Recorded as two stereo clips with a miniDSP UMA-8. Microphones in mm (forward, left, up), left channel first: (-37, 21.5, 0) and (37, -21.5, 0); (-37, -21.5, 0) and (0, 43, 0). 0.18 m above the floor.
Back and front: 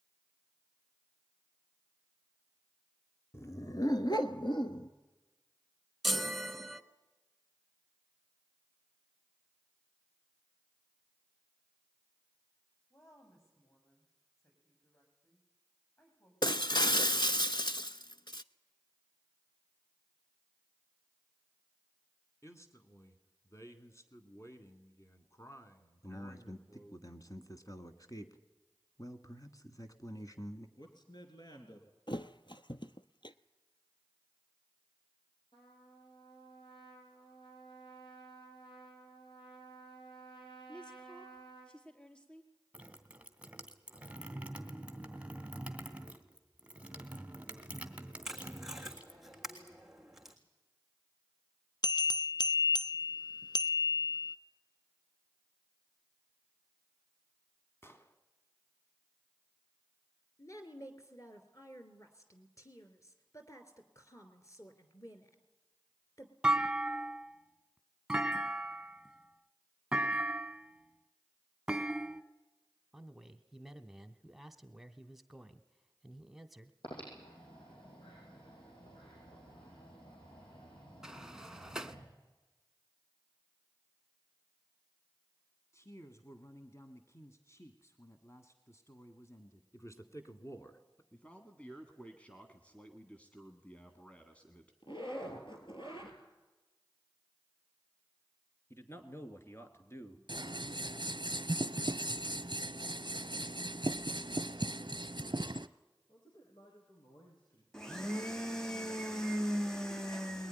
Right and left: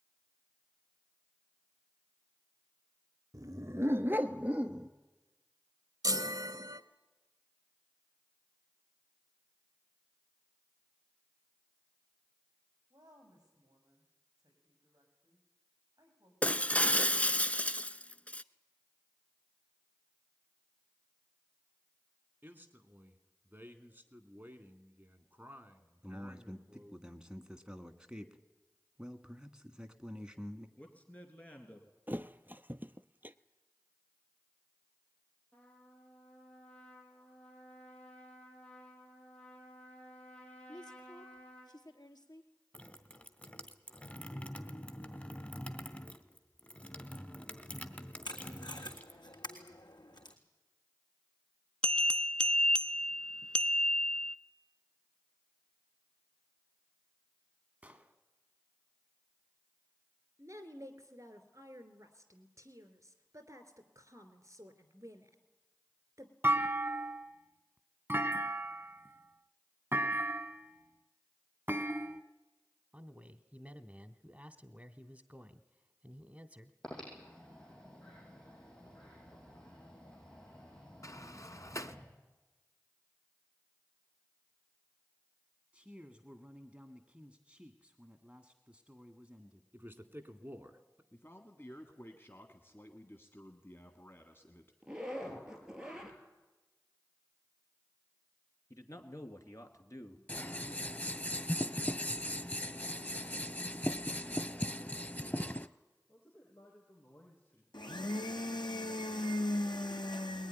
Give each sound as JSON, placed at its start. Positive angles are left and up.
{"t": 3.3, "sound": "a dog barking", "azimuth_deg": 95, "distance_m": 1.1}
{"t": 6.0, "sound": "a chime", "azimuth_deg": 60, "distance_m": 1.0}
{"t": 12.9, "sound": "a woman speaking", "azimuth_deg": 95, "distance_m": 9.5}
{"t": 16.4, "sound": "breaking glass", "azimuth_deg": 170, "distance_m": 0.6}
{"t": 22.4, "sound": "a man speaking", "azimuth_deg": 115, "distance_m": 2.0}
{"t": 26.0, "sound": "a man speaking", "azimuth_deg": 135, "distance_m": 1.7}
{"t": 30.8, "sound": "a man speaking", "azimuth_deg": 170, "distance_m": 3.5}
{"t": 32.1, "sound": "a thud", "azimuth_deg": 125, "distance_m": 0.8}
{"t": 35.5, "sound": "a trumpet", "azimuth_deg": 165, "distance_m": 6.5}
{"t": 40.7, "sound": "a woman speaking", "azimuth_deg": -130, "distance_m": 4.0}
{"t": 42.7, "sound": "dripping", "azimuth_deg": -85, "distance_m": 1.6}
{"t": 48.2, "sound": "tape being pulled", "azimuth_deg": -120, "distance_m": 3.5}
{"t": 51.8, "sound": "a bell", "azimuth_deg": 165, "distance_m": 0.7}
{"t": 57.8, "sound": "an explosion", "azimuth_deg": 115, "distance_m": 1.6}
{"t": 60.4, "sound": "a woman speaking", "azimuth_deg": 100, "distance_m": 3.0}
{"t": 66.4, "sound": "a clunk", "azimuth_deg": 40, "distance_m": 1.2}
{"t": 72.9, "sound": "a man speaking", "azimuth_deg": 50, "distance_m": 1.0}
{"t": 76.8, "sound": "breathing", "azimuth_deg": 160, "distance_m": 8.5}
{"t": 81.0, "sound": "a sliding door", "azimuth_deg": -110, "distance_m": 1.1}
{"t": 85.7, "sound": "a man speaking", "azimuth_deg": 125, "distance_m": 1.5}
{"t": 89.7, "sound": "a man speaking", "azimuth_deg": 115, "distance_m": 2.0}
{"t": 91.1, "sound": "a man speaking", "azimuth_deg": -145, "distance_m": 1.6}
{"t": 94.8, "sound": "a zipper", "azimuth_deg": 140, "distance_m": 4.0}
{"t": 98.7, "sound": "a man speaking", "azimuth_deg": -155, "distance_m": 2.5}
{"t": 100.3, "sound": "scissors", "azimuth_deg": -55, "distance_m": 0.8}
{"t": 106.1, "sound": "a man speaking", "azimuth_deg": 180, "distance_m": 8.0}
{"t": 107.7, "sound": "a blender", "azimuth_deg": -125, "distance_m": 1.5}